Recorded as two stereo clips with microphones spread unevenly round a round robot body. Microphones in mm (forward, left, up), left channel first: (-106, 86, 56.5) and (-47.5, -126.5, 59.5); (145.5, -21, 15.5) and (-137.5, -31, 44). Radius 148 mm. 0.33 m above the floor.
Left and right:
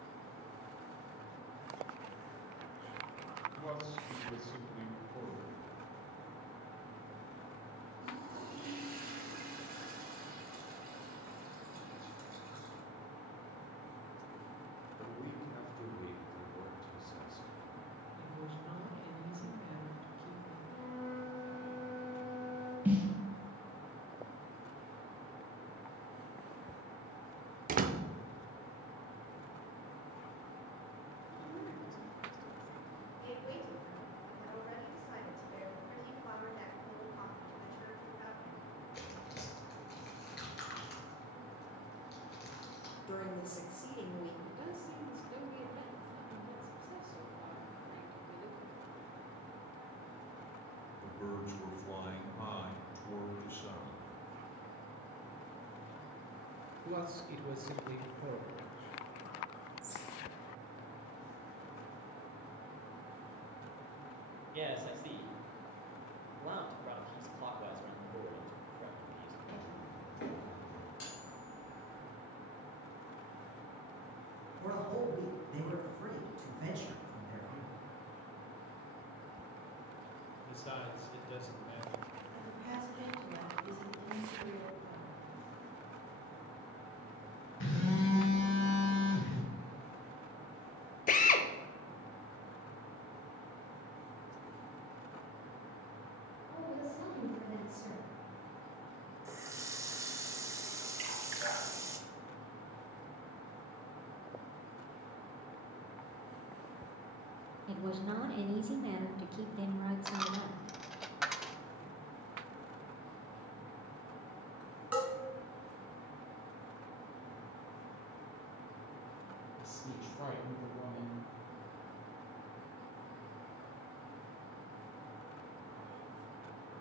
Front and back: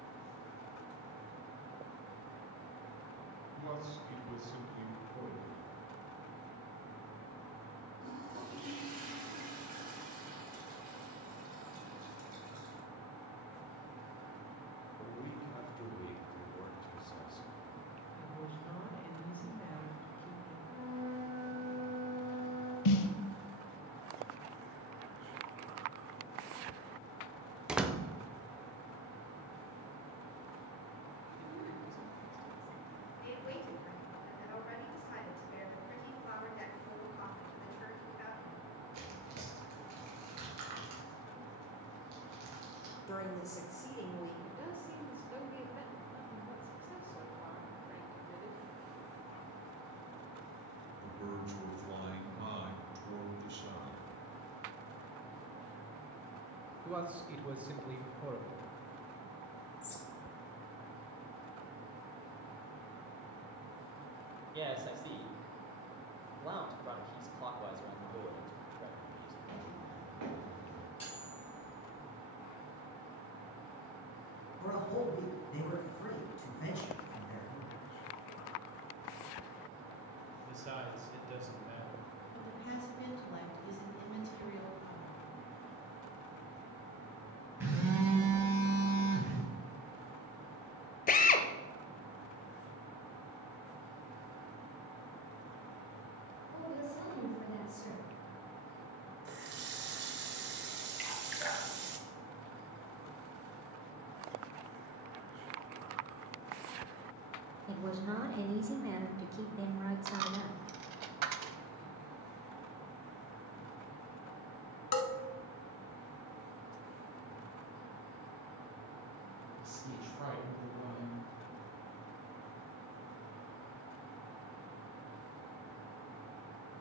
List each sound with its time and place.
3.6 s a man speaking: 170° right, 1.6 m
8.0 s a toilet flushing: 115° right, 2.0 m
15.0 s a man speaking: 50° left, 1.1 m
18.2 s a woman speaking: 60° right, 1.2 m
20.7 s a flute: 25° left, 3.5 m
22.9 s a snare drum: 10° left, 0.6 m
27.7 s a door slam: 85° right, 0.6 m
31.3 s a woman speaking: 160° left, 1.5 m
33.2 s a woman speaking: 40° left, 1.8 m
38.9 s tearing paper: 145° left, 2.5 m
43.1 s a woman speaking: 60° left, 0.9 m
44.4 s a woman speaking: 90° right, 1.0 m
51.0 s a man speaking: 175° left, 1.5 m
56.9 s a man speaking: 90° right, 1.1 m
59.8 s a bird: 35° right, 1.3 m
64.5 s a man speaking: 105° right, 1.4 m
69.5 s footsteps: 145° left, 3.5 m
71.0 s cutlery clinking: 75° left, 4 m
74.6 s a man speaking: 40° right, 3 m
80.5 s a man speaking: 135° left, 1.4 m
82.3 s a woman speaking: 35° right, 2.0 m
87.6 s a phone buzzing: 95° left, 2.5 m
91.1 s a drill: 55° left, 0.5 m
96.5 s a woman speaking: 35° left, 4 m
99.2 s a running tap: 145° right, 1.0 m
101.0 s dripping: 85° right, 2.5 m
107.7 s a woman speaking: 100° right, 0.8 m
110.0 s a dropped coin: 165° right, 0.8 m
114.9 s a bell: 10° left, 1.0 m
119.6 s a woman speaking: 160° left, 1.6 m